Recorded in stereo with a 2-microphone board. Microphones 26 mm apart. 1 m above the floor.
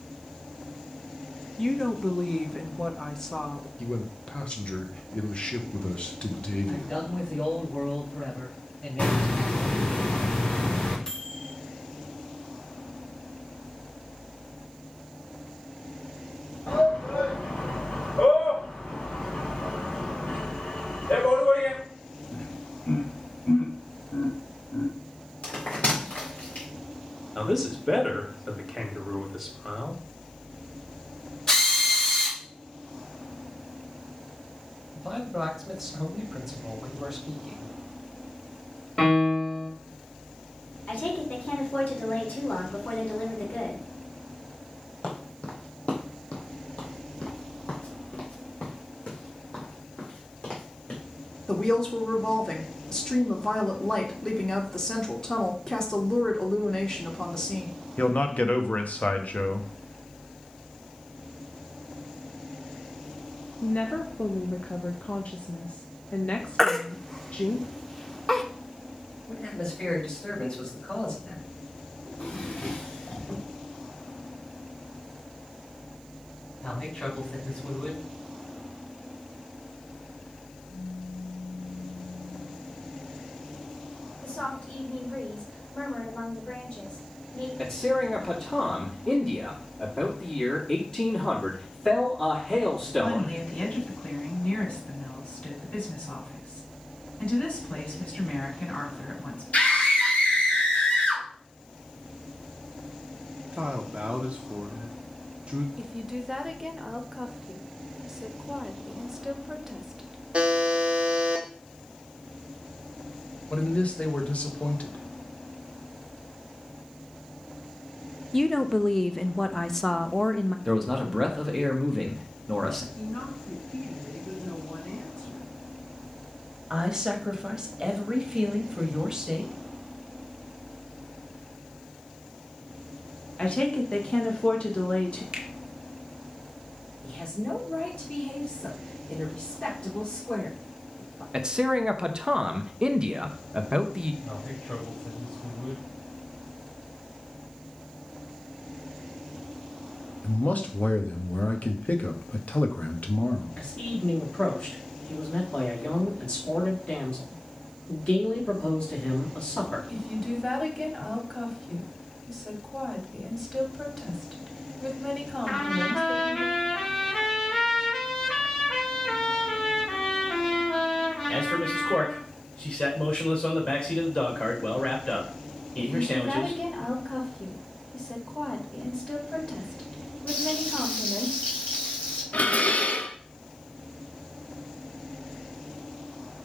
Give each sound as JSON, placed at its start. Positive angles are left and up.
{"t": 1.6, "sound": "a woman speaking", "side_deg": 20, "distance_m": 0.9}
{"t": 3.8, "sound": "a man speaking", "side_deg": 45, "distance_m": 1.0}
{"t": 6.7, "sound": "a man speaking", "side_deg": 15, "distance_m": 1.9}
{"t": 9.0, "sound": "a hiss", "side_deg": 70, "distance_m": 4.0}
{"t": 11.1, "sound": "a microwave", "side_deg": 20, "distance_m": 1.0}
{"t": 16.7, "sound": "a shout", "side_deg": 80, "distance_m": 3.5}
{"t": 22.3, "sound": "laughter", "side_deg": 70, "distance_m": 1.3}
{"t": 25.4, "sound": "a bell", "side_deg": 80, "distance_m": 3.5}
{"t": 27.4, "sound": "a man speaking", "side_deg": 0, "distance_m": 1.9}
{"t": 31.5, "sound": "a drill", "side_deg": 20, "distance_m": 1.7}
{"t": 34.9, "sound": "a man speaking", "side_deg": -5, "distance_m": 1.7}
{"t": 39.0, "sound": "a piano", "side_deg": 25, "distance_m": 2.0}
{"t": 40.9, "sound": "a woman speaking", "side_deg": 85, "distance_m": 2.5}
{"t": 45.0, "sound": "footsteps", "side_deg": 50, "distance_m": 2.5}
{"t": 51.5, "sound": "a woman speaking", "side_deg": 25, "distance_m": 1.6}
{"t": 58.0, "sound": "a man speaking", "side_deg": 70, "distance_m": 1.0}
{"t": 63.6, "sound": "a woman speaking", "side_deg": 50, "distance_m": 0.7}
{"t": 66.6, "sound": "a baby crying", "side_deg": 15, "distance_m": 0.7}
{"t": 69.3, "sound": "a man speaking", "side_deg": 40, "distance_m": 3.5}
{"t": 72.0, "sound": "a drawer", "side_deg": 80, "distance_m": 3.0}
{"t": 76.6, "sound": "a man speaking", "side_deg": 40, "distance_m": 3.5}
{"t": 80.7, "sound": "a pop", "side_deg": 30, "distance_m": 2.5}
{"t": 84.2, "sound": "a woman speaking", "side_deg": 55, "distance_m": 4.0}
{"t": 87.6, "sound": "a man speaking", "side_deg": 15, "distance_m": 1.8}
{"t": 93.0, "sound": "a woman speaking", "side_deg": 65, "distance_m": 4.0}
{"t": 99.5, "sound": "a scream", "side_deg": 70, "distance_m": 2.5}
{"t": 103.5, "sound": "a man speaking", "side_deg": -55, "distance_m": 0.9}
{"t": 105.8, "sound": "a woman speaking", "side_deg": -15, "distance_m": 1.1}
{"t": 110.3, "sound": "a buzzer", "side_deg": -50, "distance_m": 1.0}
{"t": 113.5, "sound": "a man speaking", "side_deg": 55, "distance_m": 1.0}
{"t": 118.3, "sound": "a woman speaking", "side_deg": 10, "distance_m": 0.7}
{"t": 120.7, "sound": "a man speaking", "side_deg": 10, "distance_m": 1.4}
{"t": 122.9, "sound": "a woman speaking", "side_deg": 80, "distance_m": 3.5}
{"t": 126.7, "sound": "a woman speaking", "side_deg": -25, "distance_m": 1.4}
{"t": 133.4, "sound": "a woman speaking", "side_deg": 45, "distance_m": 1.4}
{"t": 135.3, "sound": "a finger snap", "side_deg": -40, "distance_m": 1.1}
{"t": 137.0, "sound": "a woman speaking", "side_deg": 50, "distance_m": 3.0}
{"t": 141.3, "sound": "a man speaking", "side_deg": -35, "distance_m": 0.7}
{"t": 144.2, "sound": "a man speaking", "side_deg": 45, "distance_m": 4.0}
{"t": 150.2, "sound": "a man speaking", "side_deg": 75, "distance_m": 1.0}
{"t": 153.6, "sound": "a man speaking", "side_deg": 45, "distance_m": 2.5}
{"t": 159.9, "sound": "a woman speaking", "side_deg": 5, "distance_m": 2.0}
{"t": 165.5, "sound": "a trumpet", "side_deg": 10, "distance_m": 1.2}
{"t": 171.3, "sound": "a man speaking", "side_deg": 45, "distance_m": 3.0}
{"t": 175.8, "sound": "a woman speaking", "side_deg": 30, "distance_m": 1.9}
{"t": 180.3, "sound": "frying", "side_deg": 75, "distance_m": 2.5}
{"t": 182.3, "sound": "dishes clattering", "side_deg": 75, "distance_m": 0.6}